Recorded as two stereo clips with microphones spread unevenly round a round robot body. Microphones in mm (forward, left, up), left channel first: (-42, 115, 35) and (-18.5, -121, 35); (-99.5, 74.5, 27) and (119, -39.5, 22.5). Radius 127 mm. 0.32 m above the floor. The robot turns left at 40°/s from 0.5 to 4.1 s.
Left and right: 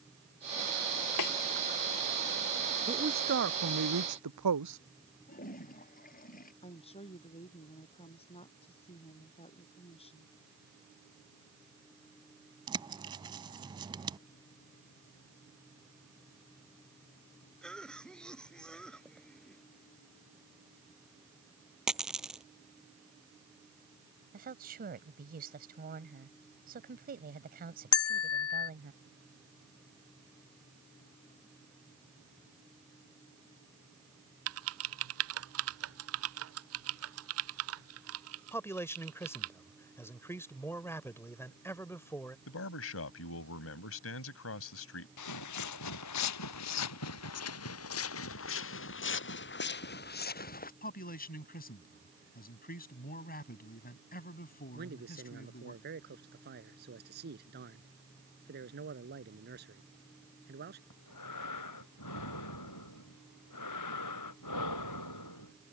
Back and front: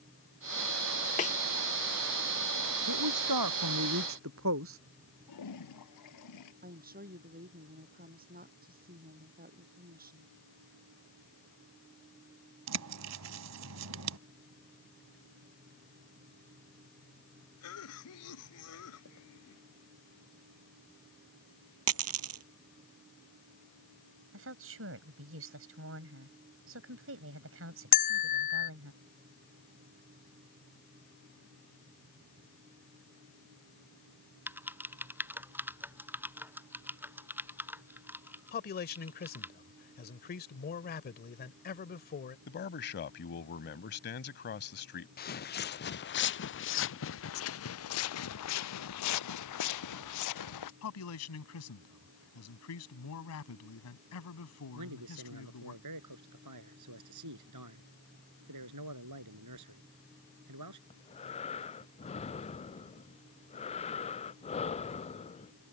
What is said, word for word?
It was dark when they reached the post. I am sure you believe me when I promise not to see him without your permission. I felt sure it would be useless to warn her. So completely had the Count succeeded in gulling her. Population in Christendom has increased more rapidly than ever before. The barber shop, you will remember, stands across the street. Population in Christendom has increased more rapidly than ever before in the history of the world. Very close to the fire, so as to see to darn it, for there is no other light in the nursery. And while she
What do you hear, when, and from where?
1.2 s a snare drum: 90° left; by 1.4 s 85° left
2.9 s a woman speaking: 20° right; by 4.8 s 65° right
5.3 s a toilet flushing: 150° left
6.6 s a woman speaking: 25° left
12.7 s a bird: 10° right
17.6 s a cough: straight behind
21.9 s a dropped coin: 5° left
24.3 s a woman speaking: 40° right
27.9 s a bell: 100° left
34.5 s typing on a keyboard: 110° right
38.5 s a man speaking: 170° left
42.5 s a man speaking: 110° left
45.2 s footsteps: 100° left; by 50.7 s 150° left
50.8 s a man speaking: 145° left
54.7 s a man speaking: 35° right
60.9 s breathing: 85° left